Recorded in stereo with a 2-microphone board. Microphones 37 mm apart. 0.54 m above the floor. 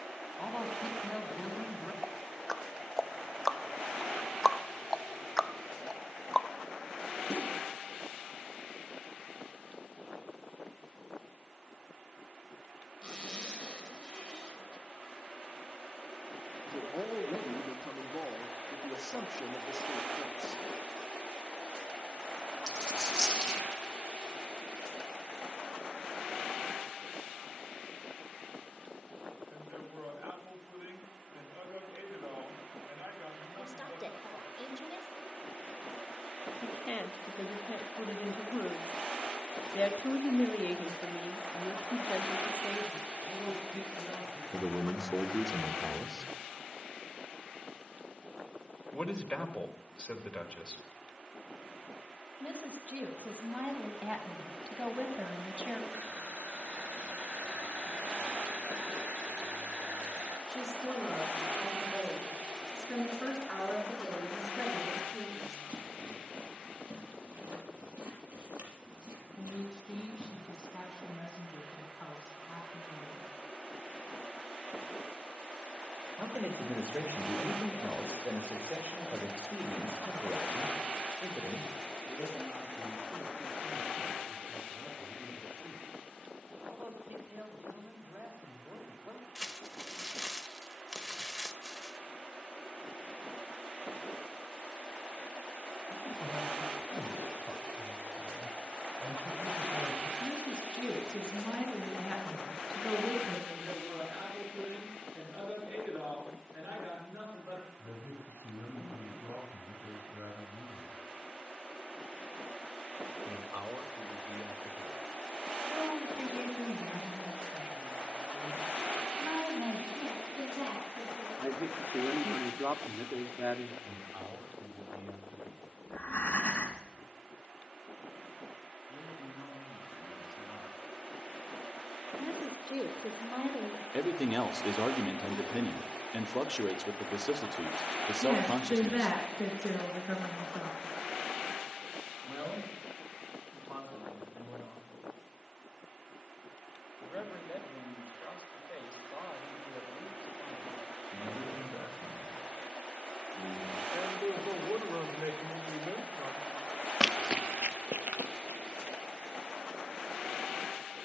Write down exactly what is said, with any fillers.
already become involved with the assumption of the state debts. And there were apple pudding, and Ugg ate it all, and I got nothing. Oh, stop it. Injuries? You can't, because you can't put it into words. They are too humiliating for me, and you're too gentle to save me. For the women soldiers in the palace. What is dapple? Said the Duchess. Missus Jewkes was smiling at me to go with her in the chariot. She still loves all the day to spend the first hour of the day in studying his papers. When you see, she dispatched a messenger to the house half an hour ago. How can its administration do anything else than a succession of expedients temporizing incidents? The open artery two or three sentences is not likely to use a speech. All those pigtailed gentlemen dressed in golden coats. I think perhaps the tiniest touch in this scene, and should be prepared to... Missus Jewkes was smiling at me to go with her. And there were apple pudding, and Ugg ate it all, and I got nothing but... The difficulty running from the document is rather useless. In an hour he will be at the door. Oh, forgive me, madam, countryman. My lady, yes, is that, Missus I hate to see anyone who drops in it as bad as... In an hour he will be at the door. There will be no need for you to sit on. Missus Jewkes is mightily... Everything else is argument and opinion, and fluctuates with the vicissitudes, the self-consciousness. Yes, that, said Cyril, recovering himself. Well, he paused a moment and went on. The Reverend Edwin's frosty face thawed into a brief smile. He never came back from there. And there was no water run to make him into a milk pump.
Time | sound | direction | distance
0.4 | a man speaking | 5° left (ahead or behind) | 4 m
2.0 | ticking | 5° left (ahead or behind) | 0.5 m
7.3 | a snare drum | 35° right (ahead or behind) | 8 m
13.0 | a zipper | 20° left (ahead or behind) | 2 m
16.7 | a man speaking | 15° left (ahead or behind) | 1.0 m
22.7 | a dropped coin | 20° right (ahead or behind) | 9.5 m
29.5 | a man speaking | 55° right (ahead or behind) | 3.5 m
33.6 | a woman speaking | centre (ahead or behind) | 2.5 m
36.6 | a woman speaking | 35° left (ahead or behind) | 1.0 m
43.2 | a man speaking | 25° right (ahead or behind) | 7.5 m
44.5 | a man speaking | 15° right (ahead or behind) | 1.1 m
48.9 | a man speaking | 20° left (ahead or behind) | 2.5 m
52.4 | a woman speaking | 35° right (ahead or behind) | 3.5 m
55.9 | crushing | 50° right (ahead or behind) | 3 m
60.5 | a woman speaking | centre (ahead or behind) | 7.5 m
65.7 | a rattle | 60° right (ahead or behind) | 4.5 m
69.4 | a woman speaking | centre (ahead or behind) | 4.5 m
76.2 | a man speaking | 55° right (ahead or behind) | 2 m
82.1 | a man speaking | 75° right (ahead or behind) | 6 m
86.6 | a man speaking | 65° right (ahead or behind) | 3 m
89.3 | crumpling | 10° right (ahead or behind) | 1.5 m
95.9 | a man speaking | 55° left (ahead or behind) | 3.5 m
100.2 | a woman speaking | 30° right (ahead or behind) | 5.5 m
103.5 | a man speaking | 60° right (ahead or behind) | 8.5 m
107.8 | a man speaking | 75° right (ahead or behind) | 7 m
113.2 | a man speaking | 65° right (ahead or behind) | 1.7 m
115.7 | a woman speaking | 35° right (ahead or behind) | 4.5 m
119.9 | a woman speaking | 35° right (ahead or behind) | 7.5 m
121.4 | a man speaking | 45° right (ahead or behind) | 0.9 m
123.8 | a man speaking | 70° right (ahead or behind) | 3.5 m
125.9 | breathing | 35° left (ahead or behind) | 3 m
128.9 | a man speaking | 5° left (ahead or behind) | 3.5 m
132.2 | a woman speaking | 35° right (ahead or behind) | 1.5 m
133.9 | a man speaking | 20° right (ahead or behind) | 0.8 m
138.2 | a woman speaking | centre (ahead or behind) | 6 m
142.2 | a man speaking | 50° right (ahead or behind) | 4.5 m
147.0 | a man speaking | 25° left (ahead or behind) | 2.5 m
151.1 | a man speaking | 50° right (ahead or behind) | 5.5 m
153.9 | a man speaking | 70° right (ahead or behind) | 1.7 m
157.0 | running footsteps | 5° right (ahead or behind) | 0.7 m